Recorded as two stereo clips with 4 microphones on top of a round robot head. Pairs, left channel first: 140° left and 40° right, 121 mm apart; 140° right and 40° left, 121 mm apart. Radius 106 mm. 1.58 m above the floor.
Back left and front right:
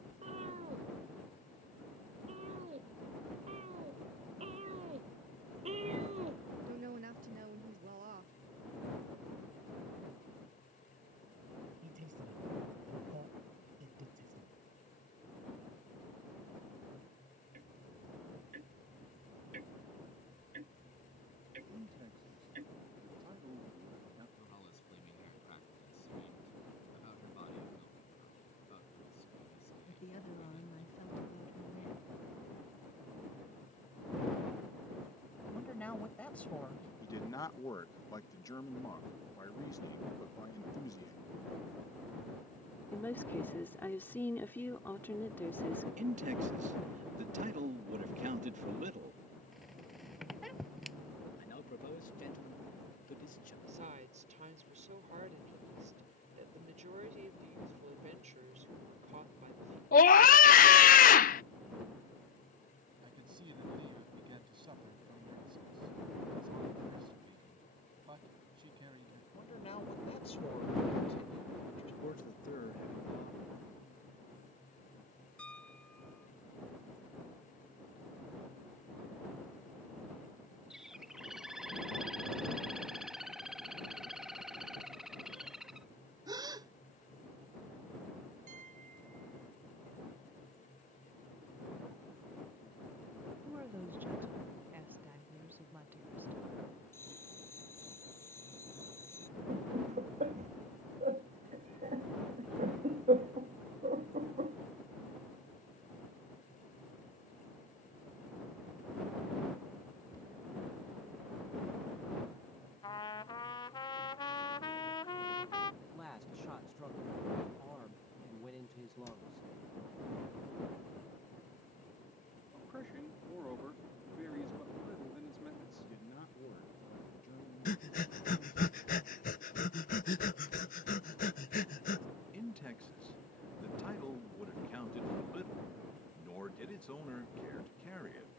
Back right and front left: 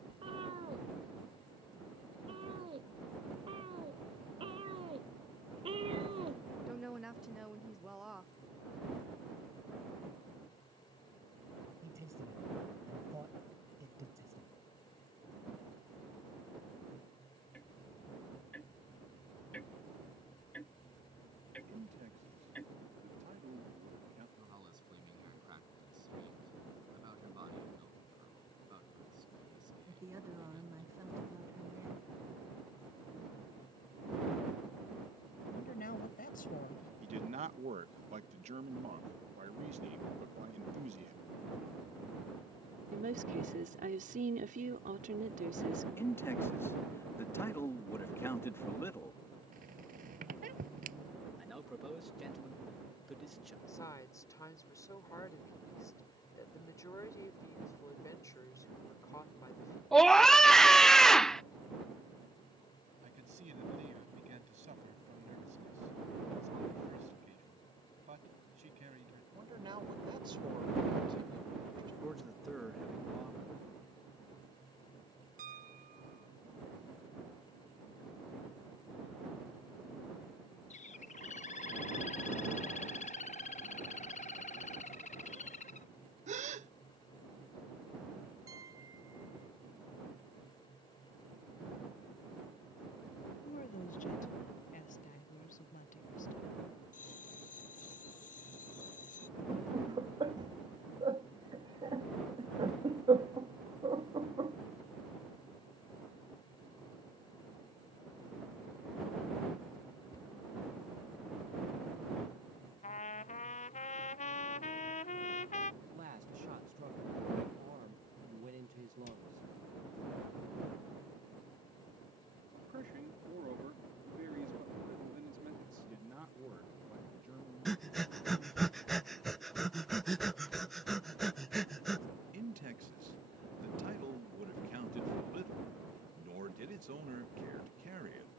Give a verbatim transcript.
You'll know enough to know when he's well off. He tasted it. I thought it did taste it. In Texas, the tidal Naturalis flaming hair practically swayed about her body of milk and pearl, about her skin skin. With the other arm, I felt about I wonder now what that's for. He did not work like the German monk by reasoning, but by enthusiasm. In most cases, I have seen a few alternate doses. In Texas, the title would have counted for little. I now propose, gentlemen, to discharge. Besides, times were so hard in the East that the majority of the youthful adventurers who were caught by the... I could see that Leah began to suffer from nervousness, as on the first occasion, but she carried her... I wonder now what that's for. George the Third. Who are those gentlemen? Asked Andrews of Monte Cristo. Last shot struck him in the arm and went into his lungs. Oppression, moreover, varies but little in its methods. Did not work like the German. In Texas, the title would have counted for little, nor did its owner care to carry it.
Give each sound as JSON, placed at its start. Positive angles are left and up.
{"t": 0.1, "sound": "a cat meowing", "azimuth_deg": -5}
{"t": 6.7, "sound": "a woman speaking", "azimuth_deg": -45}
{"t": 11.8, "sound": "a man speaking", "azimuth_deg": -25}
{"t": 17.5, "sound": "ticking", "azimuth_deg": -60}
{"t": 21.7, "sound": "a man speaking", "azimuth_deg": 10}
{"t": 24.4, "sound": "a man speaking", "azimuth_deg": 100}
{"t": 29.9, "sound": "a woman speaking", "azimuth_deg": 110}
{"t": 35.5, "sound": "a woman speaking", "azimuth_deg": -140}
{"t": 37.0, "sound": "a man speaking", "azimuth_deg": 75}
{"t": 42.9, "sound": "a woman speaking", "azimuth_deg": 60}
{"t": 46.0, "sound": "a man speaking", "azimuth_deg": -65}
{"t": 49.5, "sound": "a squeak", "azimuth_deg": 45}
{"t": 51.4, "sound": "a man speaking", "azimuth_deg": 130}
{"t": 53.7, "sound": "a woman speaking", "azimuth_deg": -75}
{"t": 59.9, "sound": "a scream", "azimuth_deg": 135}
{"t": 63.0, "sound": "a man speaking", "azimuth_deg": 10}
{"t": 69.3, "sound": "a woman speaking", "azimuth_deg": 95}
{"t": 72.0, "sound": "a man speaking", "azimuth_deg": 130}
{"t": 75.4, "sound": "a piano", "azimuth_deg": 55}
{"t": 80.7, "sound": "a bird", "azimuth_deg": -125}
{"t": 86.3, "sound": "a gasp", "azimuth_deg": 15}
{"t": 88.5, "sound": "a piano", "azimuth_deg": -20}
{"t": 93.5, "sound": "a woman speaking", "azimuth_deg": -120}
{"t": 96.9, "sound": "a bell", "azimuth_deg": -150}
{"t": 99.5, "sound": "laughter", "azimuth_deg": -15}
{"t": 110.1, "sound": "a cupboard door", "azimuth_deg": 175}
{"t": 112.8, "sound": "a trumpet", "azimuth_deg": -165}
{"t": 115.8, "sound": "a man speaking", "azimuth_deg": 50}
{"t": 119.1, "sound": "a cupboard door", "azimuth_deg": -155}
{"t": 122.5, "sound": "a man speaking", "azimuth_deg": 45}
{"t": 125.8, "sound": "a man speaking", "azimuth_deg": 120}
{"t": 127.7, "sound": "breathing", "azimuth_deg": 135}
{"t": 132.3, "sound": "a man speaking", "azimuth_deg": 55}